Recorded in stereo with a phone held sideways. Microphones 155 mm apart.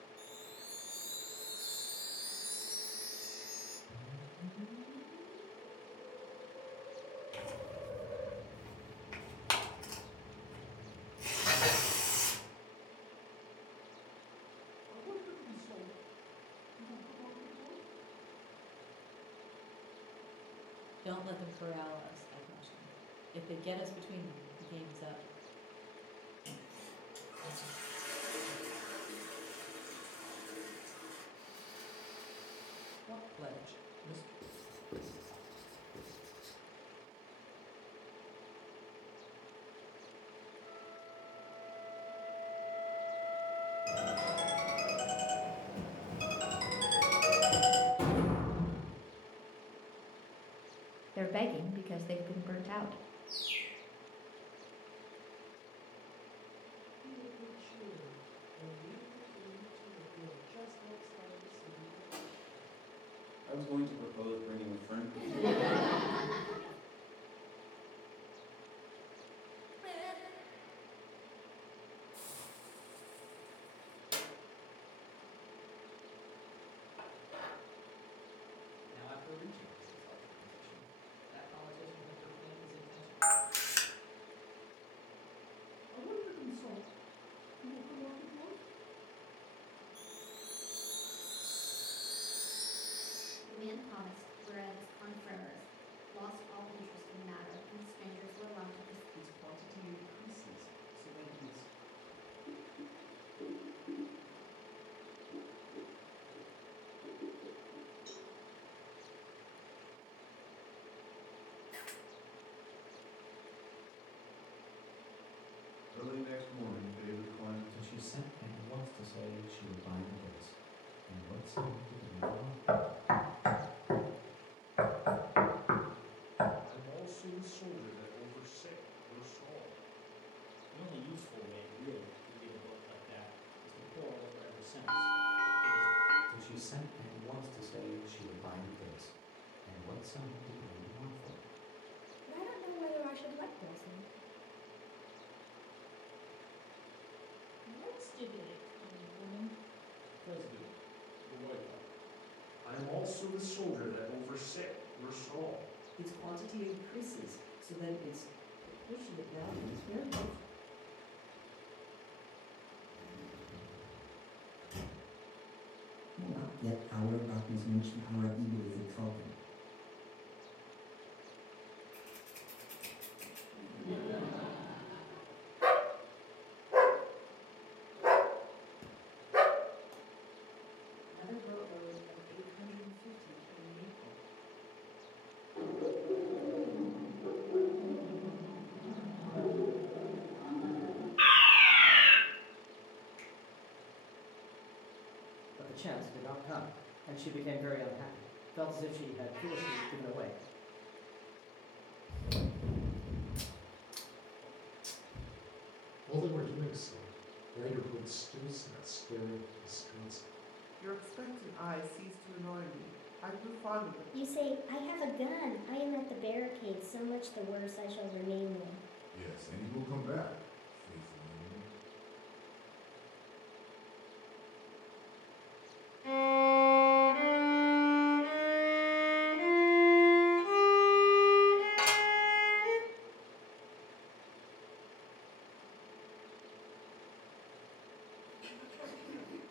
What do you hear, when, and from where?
0.2 s a chime: 65° right (ahead or behind), 0.7 m
3.9 s a whoosh: 15° left (ahead or behind), 0.9 m
7.3 s tearing paper: 25° left (ahead or behind), 0.8 m
11.4 s dishes clattering: 25° left (ahead or behind), 1.0 m
14.9 s a man speaking: 20° right (ahead or behind), 1.1 m
21.0 s a woman speaking: 40° right (ahead or behind), 0.5 m
26.4 s a toilet flushing: 15° left (ahead or behind), 0.8 m
31.4 s sawing: 80° left, 1.7 m
33.1 s a woman speaking: 15° right (ahead or behind), 0.8 m
34.4 s writing: centre (ahead or behind), 0.7 m
40.6 s a flute: 40° left (ahead or behind), 1.5 m
43.9 s a ringtone: 60° right (ahead or behind), 1.1 m
48.0 s an explosion: 40° left (ahead or behind), 1.1 m
51.2 s a woman speaking: 10° left (ahead or behind), 0.5 m
53.3 s a bird: 75° right (ahead or behind), 1.1 m
57.0 s a woman speaking: 10° right (ahead or behind), 1.2 m
62.1 s a gunshot: 10° right (ahead or behind), 0.8 m
63.5 s a man speaking: 45° right (ahead or behind), 1.1 m
65.1 s laughter: 5° left (ahead or behind), 0.6 m
69.8 s singing: 5° right (ahead or behind), 0.5 m
72.1 s a hiss: 60° left (ahead or behind), 1.9 m
74.1 s a clap: 30° right (ahead or behind), 0.5 m
77.0 s dishes clattering: 60° left (ahead or behind), 1.0 m
78.9 s a man speaking: 70° left (ahead or behind), 1.3 m
83.2 s a camera shutter: 20° left (ahead or behind), 0.6 m
85.9 s a man speaking: 55° left (ahead or behind), 0.5 m
90.0 s a chime: 25° right (ahead or behind), 0.6 m
93.5 s a woman speaking: 5° left (ahead or behind), 1.0 m
99.1 s a man speaking: 20° right (ahead or behind), 1.7 m
102.5 s boiling: 60° left (ahead or behind), 0.9 m
108.1 s a cowbell: 80° right, 1.0 m
111.7 s a camera shutter: 5° left (ahead or behind), 1.5 m
115.9 s a man speaking: 65° left (ahead or behind), 1.9 m
117.7 s a man speaking: 35° left (ahead or behind), 1.1 m
121.6 s knocking: 50° left (ahead or behind), 0.6 m
126.6 s a man speaking: 40° left (ahead or behind), 0.6 m
130.7 s a man speaking: 55° left (ahead or behind), 0.7 m
134.9 s a bell: 20° left (ahead or behind), 0.6 m
136.3 s a man speaking: 20° left (ahead or behind), 0.8 m
142.3 s a woman speaking: 75° left (ahead or behind), 0.6 m
147.7 s a woman speaking: 40° left (ahead or behind), 1.0 m
150.1 s a man speaking: 55° right (ahead or behind), 0.7 m
152.6 s a man speaking: 55° left (ahead or behind), 1.8 m
156.0 s a man speaking: 70° left (ahead or behind), 1.5 m
159.4 s a drawer: 50° right (ahead or behind), 1.7 m
166.2 s a man speaking: 30° right (ahead or behind), 1.3 m
171.9 s scissors: 50° left (ahead or behind), 0.8 m
173.5 s laughter: 75° left (ahead or behind), 2.0 m
175.6 s a dog barking: 20° right (ahead or behind), 0.9 m
178.8 s an explosion: 20° left (ahead or behind), 0.5 m
181.1 s a woman speaking: 80° left, 2.0 m
185.6 s laughter: 50° left (ahead or behind), 1.0 m
191.2 s a fire alarm: 40° right (ahead or behind), 1.3 m
193.2 s a finger snap: 25° left (ahead or behind), 1.0 m
195.6 s a man speaking: 25° left (ahead or behind), 0.6 m
199.3 s a cat meowing: 50° left (ahead or behind), 1.9 m
202.1 s chewing: 5° left (ahead or behind), 0.8 m
206.1 s a man speaking: 30° left (ahead or behind), 1.1 m
210.8 s a woman speaking: 10° right (ahead or behind), 0.6 m
214.1 s a woman speaking: 40° left (ahead or behind), 0.5 m
219.1 s a man speaking: 10° left (ahead or behind), 1.0 m
226.0 s a violin: 55° left (ahead or behind), 1.5 m
231.8 s dishes clattering: 75° right (ahead or behind), 0.8 m
238.3 s throat clearing: 55° left (ahead or behind), 1.4 m